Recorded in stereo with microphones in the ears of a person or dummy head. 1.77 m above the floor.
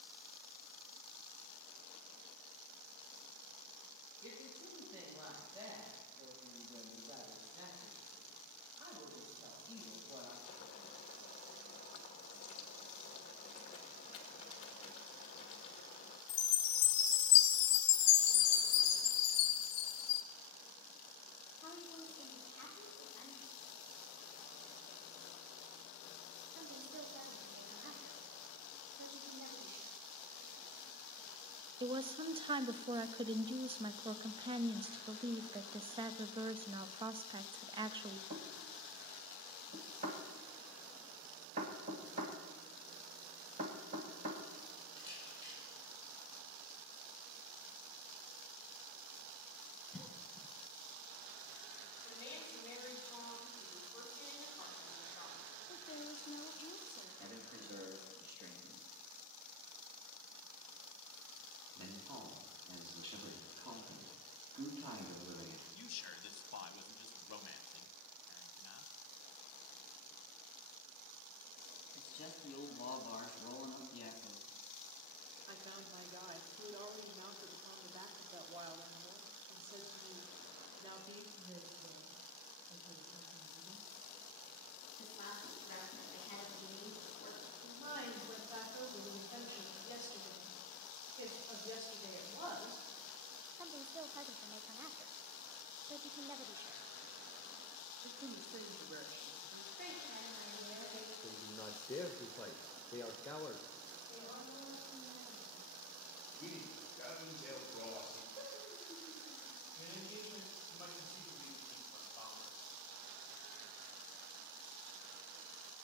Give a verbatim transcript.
If it's anything like that, or you when you got it snappy, I will just tell you what I How are you going to be happy? Something still doesn't Don't you think that It was some time before I could induce my poor companions to believe that the sad reverse in our prospects had actually You sure this spy wasn't just romancing? It's just the old law bars rolling up the echo. I found my guide who had already mounted upon the back of that wild animal and said to me, now be prepared for it. His last expression at the head of the meeting his mind went back over the adventure of yesterday. If of yesterday it was, something still present when they come after. But you can never be sure. It's in the same direction. They do not dare to fight. They are cowards. They are not. We got intel cross. And engagement might conceivably keep our powers.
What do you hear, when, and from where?
4.2 s a woman speaking: 20° right (ahead or behind), 8 m
10.4 s boiling: 35° left (ahead or behind), 1.8 m
16.3 s a chime: 45° left (ahead or behind), 1.3 m
21.6 s a woman speaking: 15° left (ahead or behind), 4 m
26.6 s a woman speaking: 60° right (ahead or behind), 3 m
31.8 s a woman speaking: 30° right (ahead or behind), 0.6 m
38.3 s knocking: 45° right (ahead or behind), 1.9 m
45.0 s a camera shutter: 25° right (ahead or behind), 3.5 m
49.9 s a cough: 5° left (ahead or behind), 1.3 m
52.0 s a woman speaking: 15° left (ahead or behind), 7.5 m
55.7 s a woman speaking: 35° left (ahead or behind), 1.4 m
57.2 s a man speaking: 60° right (ahead or behind), 2.5 m
61.8 s a man speaking: 40° right (ahead or behind), 2 m
65.7 s a man speaking: 80° left, 1.1 m
72.0 s a man speaking: 50° left (ahead or behind), 2.5 m
75.5 s a woman speaking: 35° right (ahead or behind), 1.6 m
81.3 s a woman speaking: 30° right (ahead or behind), 6.5 m
85.0 s a woman speaking: 40° left (ahead or behind), 4 m
87.6 s a woman speaking: 20° right (ahead or behind), 5 m
93.6 s a woman speaking: 15° right (ahead or behind), 0.7 m
98.0 s a woman speaking: 50° right (ahead or behind), 2 m
99.8 s a woman speaking: 45° right (ahead or behind), 4 m
101.2 s a man speaking: 5° left (ahead or behind), 0.9 m
104.1 s a woman speaking: 25° left (ahead or behind), 8 m
106.3 s a man speaking: centre (ahead or behind), 7.5 m
108.3 s laughter: 5° left (ahead or behind), 6 m
109.8 s a man speaking: 25° left (ahead or behind), 7.5 m